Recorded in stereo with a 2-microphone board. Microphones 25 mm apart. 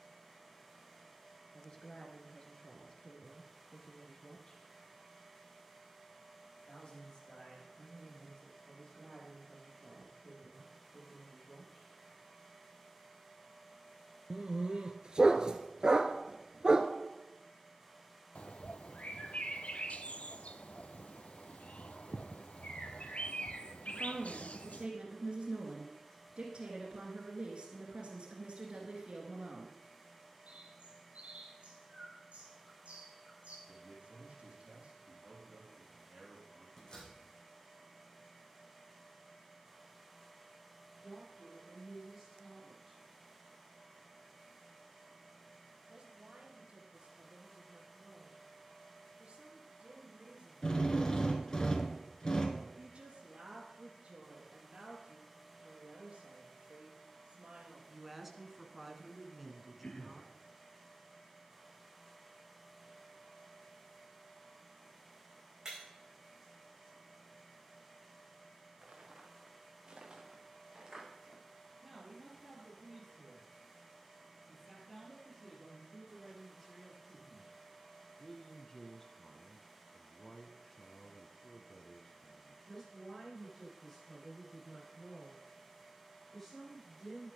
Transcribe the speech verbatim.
I was glad when Cousin Charles came in, thinking of his lunch. Thousands died. I was glad when Cousin Charles came in, thinking of his lunch. Statement of Missus Nolan, dictated upon her release in the presence of Mister Dudley Field Malone. Asking for five hundred men, did you not? Now, we must have the police here. We sat down with the table and include the writing materials to him. William James Collins, a wife, child, and four brothers. Just why he took this cover, we did not know. For some dim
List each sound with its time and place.
1.5 s a woman speaking: 30° left (ahead or behind), 2 m
6.7 s a man speaking: 40° left (ahead or behind), 7.5 m
8.7 s a woman speaking: 30° left (ahead or behind), 7 m
14.3 s a dog barking: 35° right (ahead or behind), 1.0 m
18.4 s a bird: 75° left (ahead or behind), 0.7 m
23.9 s a woman speaking: 50° right (ahead or behind), 2 m
30.5 s a bird: 65° right (ahead or behind), 4.5 m
33.7 s a man speaking: 55° right (ahead or behind), 5.5 m
36.8 s a door slam: 30° left (ahead or behind), 6.5 m
41.0 s a woman speaking: 5° right (ahead or behind), 5.5 m
45.9 s a woman speaking: 50° right (ahead or behind), 2.5 m
50.6 s a drill: 35° left (ahead or behind), 1.5 m
52.8 s a woman speaking: 55° right (ahead or behind), 3 m
57.9 s a woman speaking: 10° right (ahead or behind), 1.7 m
59.8 s throat clearing: 45° left (ahead or behind), 3 m
65.7 s breaking glass: 25° right (ahead or behind), 6.5 m
68.8 s footsteps: 55° right (ahead or behind), 3 m; by 71.4 s 20° right (ahead or behind), 4 m
71.8 s a man speaking: centre (ahead or behind), 4 m
78.2 s a man speaking: 15° left (ahead or behind), 1.1 m
82.7 s a woman speaking: 10° left (ahead or behind), 6 m